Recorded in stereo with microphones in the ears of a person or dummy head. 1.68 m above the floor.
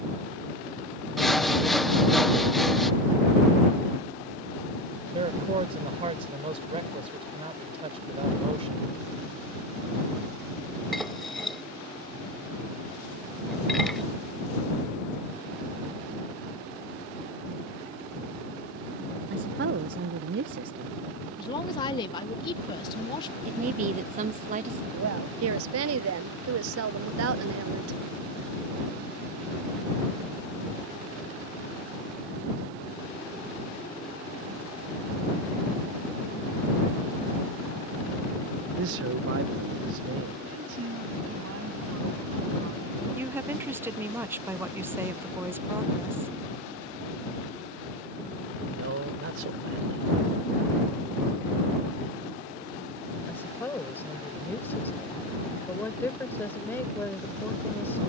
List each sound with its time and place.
1.2 s sawing: 5° left (ahead or behind)
5.1 s a man speaking: 30° right (ahead or behind)
10.9 s dishes clattering: 5° left (ahead or behind)
19.3 s a woman speaking: 60° right (ahead or behind)
21.4 s a woman speaking: 35° left (ahead or behind)
23.4 s a woman speaking: 40° right (ahead or behind)
24.9 s a woman speaking: 80° right
38.8 s a man speaking: 70° right (ahead or behind)
40.4 s a woman speaking: 80° right
43.1 s a woman speaking: 10° right (ahead or behind)
48.8 s a man speaking: 70° right (ahead or behind)
53.3 s a woman speaking: 15° left (ahead or behind)